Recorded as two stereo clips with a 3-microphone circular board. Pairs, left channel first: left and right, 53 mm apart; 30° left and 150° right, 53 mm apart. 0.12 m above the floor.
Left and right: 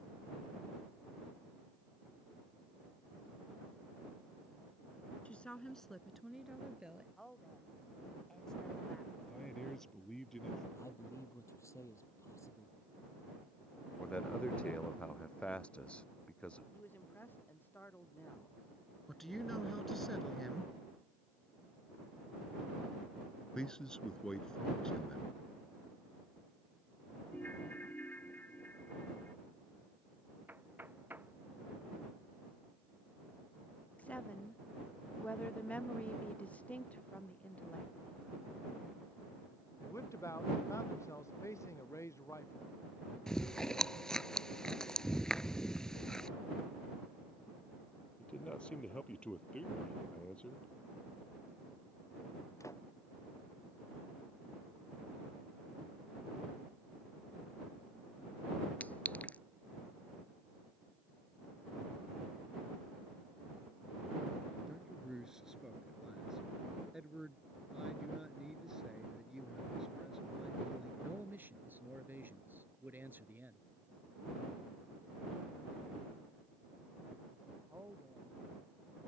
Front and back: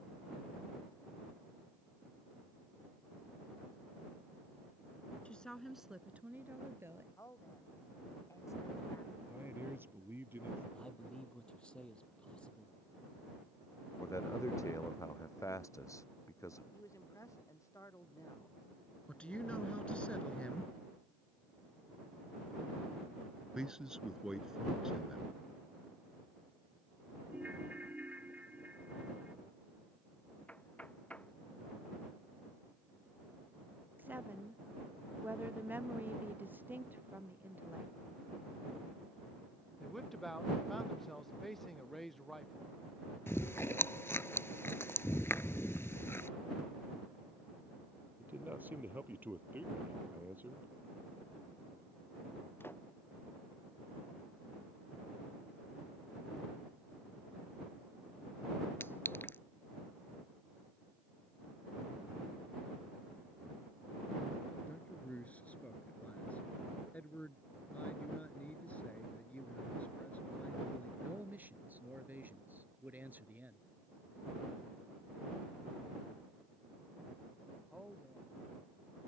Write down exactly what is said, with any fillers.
She saw him slip a twenty dollar bill. Pioneers believed in it. I believe what you say is possible. Or that other tale of how Hephaestus, because of... He was impressed and startled now. But do you know how to settle him? Places with white frogs in them. Seven, whether the memory be distinct from the intellect. They whipped about and found themselves facing a raised rifle. It did not seem to help you to a theory, I answered. Doctor Bruce spoke at last. Edward, I do not need to say that you have expressed my feeling no omissions nor evasions would answer the end. Hold on.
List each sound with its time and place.
5.2 s a woman speaking: 65° left; by 7.1 s 160° right
7.2 s a woman speaking: 15° left
9.3 s a man speaking: 170° left
10.8 s a man speaking: 100° left
14.0 s a man speaking: 25° left
16.7 s a man speaking: 40° left
19.1 s a man speaking: 10° left
23.6 s a man speaking: 145° left
27.3 s a ringtone: 145° left
30.5 s knocking: 35° right
34.0 s a woman speaking: 155° left
39.8 s a man speaking: 115° left
43.3 s chewing: 15° left
48.2 s a man speaking: 160° left
52.6 s a door slam: 75° left
58.8 s a clink: 45° left
64.7 s a man speaking: 15° right
71.0 s a man speaking: 115° right
77.7 s a woman speaking: 65° right